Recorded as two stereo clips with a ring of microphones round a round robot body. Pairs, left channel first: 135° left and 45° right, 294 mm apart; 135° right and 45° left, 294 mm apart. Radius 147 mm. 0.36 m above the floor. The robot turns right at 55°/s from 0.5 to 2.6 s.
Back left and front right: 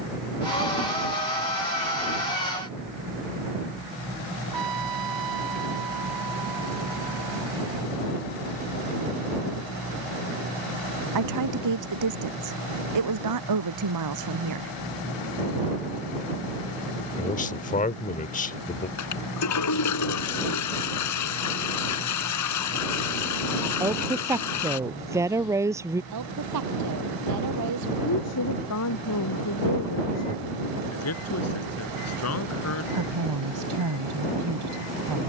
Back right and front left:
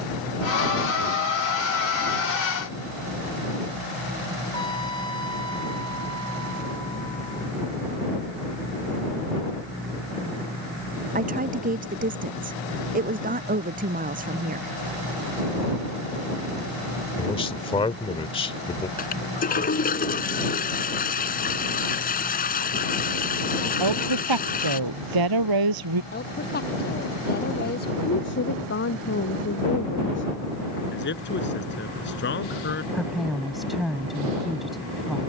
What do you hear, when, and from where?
4.5 s a trumpet: 60° right
11.2 s a woman speaking: 20° right
17.2 s a man speaking: 170° left
19.0 s a toilet flushing: 165° left
23.8 s a woman speaking: 35° left
26.1 s a woman speaking: 75° right
28.0 s a woman speaking: 175° left
30.9 s a man speaking: 175° left
32.9 s a woman speaking: 45° right